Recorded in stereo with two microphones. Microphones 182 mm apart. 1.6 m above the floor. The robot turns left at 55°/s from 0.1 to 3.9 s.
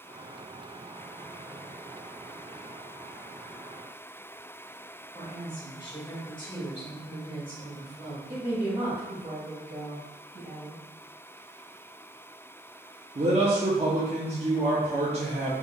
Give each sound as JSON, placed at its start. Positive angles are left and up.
{"t": 5.1, "sound": "a woman speaking", "side_deg": 25, "distance_m": 1.9}
{"t": 8.3, "sound": "a woman speaking", "side_deg": -25, "distance_m": 1.1}
{"t": 13.2, "sound": "a man speaking", "side_deg": -40, "distance_m": 0.6}